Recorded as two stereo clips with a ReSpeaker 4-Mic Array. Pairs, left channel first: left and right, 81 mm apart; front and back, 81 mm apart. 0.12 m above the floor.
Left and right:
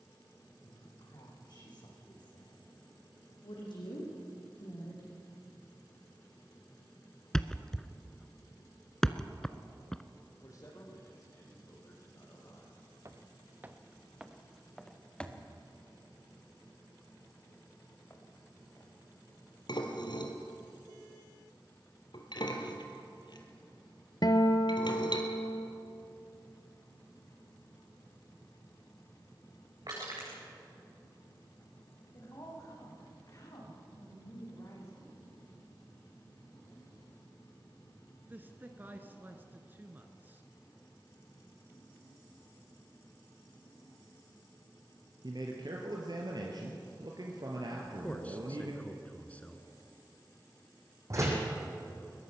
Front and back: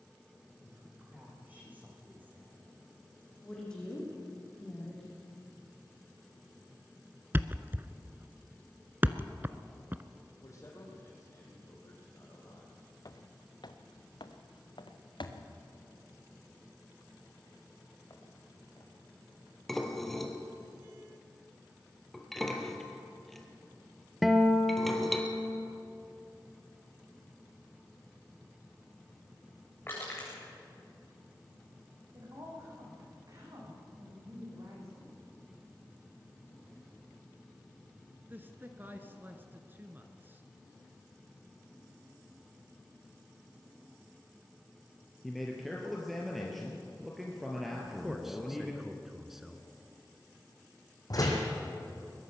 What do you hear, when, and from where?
0.6 s a woman speaking: 110° left, 7 m
3.4 s a woman speaking: 80° left, 6.5 m
7.3 s a thud: 165° left, 0.7 m
10.4 s a man speaking: 45° left, 5.5 m
13.1 s footsteps: 40° right, 1.4 m; by 20.0 s 45° left, 5 m
19.7 s dishes clattering: 85° left, 2 m
24.2 s a guitar: 90° left, 1.4 m
29.9 s crushing: 60° right, 8.5 m
32.1 s a woman speaking: 135° left, 8.5 m
38.3 s a man speaking: 140° right, 1.4 m
45.2 s a man speaking: 90° right, 2.5 m
47.8 s a man speaking: 100° left, 1.4 m
51.1 s a door slam: 40° right, 4 m